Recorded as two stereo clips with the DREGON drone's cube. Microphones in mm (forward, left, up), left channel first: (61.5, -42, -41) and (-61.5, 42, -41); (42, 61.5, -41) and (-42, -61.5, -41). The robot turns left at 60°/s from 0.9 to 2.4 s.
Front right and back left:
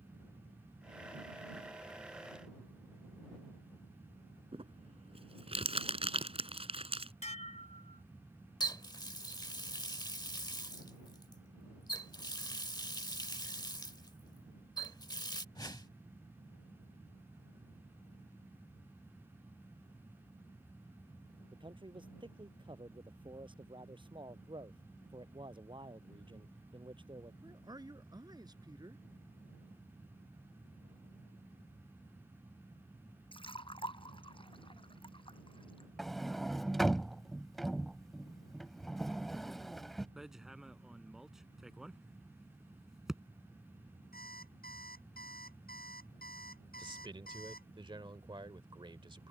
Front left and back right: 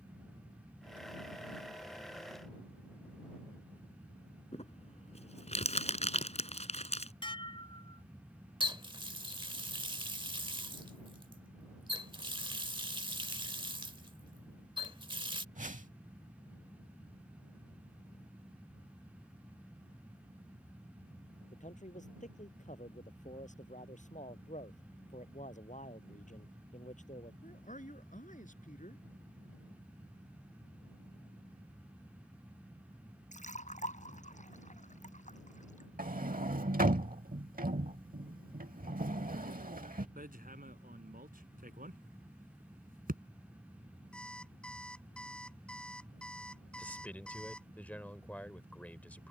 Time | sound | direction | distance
4.5 | crumpling | 95° left | ?
7.2 | dishes clattering | 5° left | ?
8.6 | a running tap | 85° right | ?
15.6 | a whoosh | 95° right | ?
21.5 | a man speaking | 90° left | ?
27.4 | a man speaking | 85° left | ?
33.3 | a splash | 20° left | ?
36.0 | a sliding door | 125° right | ?
40.2 | hammering | 130° right | ?
44.1 | an alarm clock | 30° right | ?
46.8 | a man speaking | 130° left | ?